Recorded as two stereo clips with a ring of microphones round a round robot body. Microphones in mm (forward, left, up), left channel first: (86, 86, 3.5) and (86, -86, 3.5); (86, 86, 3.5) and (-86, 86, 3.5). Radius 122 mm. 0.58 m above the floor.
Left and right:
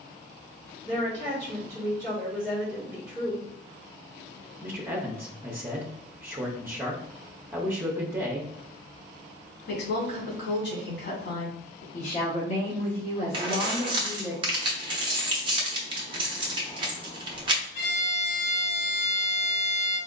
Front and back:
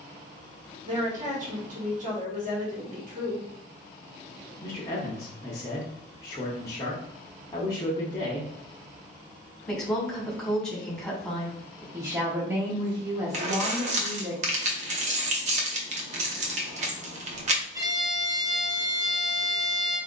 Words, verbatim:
Their attachment to each other was evidently true. "Mister Evans," I said, short and sharp, "I wish you a good day." "Makes one cup of cold chicken cut fine." "He shall remain with you as long as you live."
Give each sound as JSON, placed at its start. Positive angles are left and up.
{"t": 0.8, "sound": "a woman speaking", "azimuth_deg": 165, "distance_m": 1.5}
{"t": 4.6, "sound": "a man speaking", "azimuth_deg": -35, "distance_m": 0.7}
{"t": 9.7, "sound": "a woman speaking", "azimuth_deg": 85, "distance_m": 1.8}
{"t": 11.9, "sound": "a woman speaking", "azimuth_deg": 115, "distance_m": 1.1}
{"t": 13.3, "sound": "keys jangling", "azimuth_deg": -145, "distance_m": 0.6}
{"t": 17.8, "sound": "a violin", "azimuth_deg": 110, "distance_m": 1.6}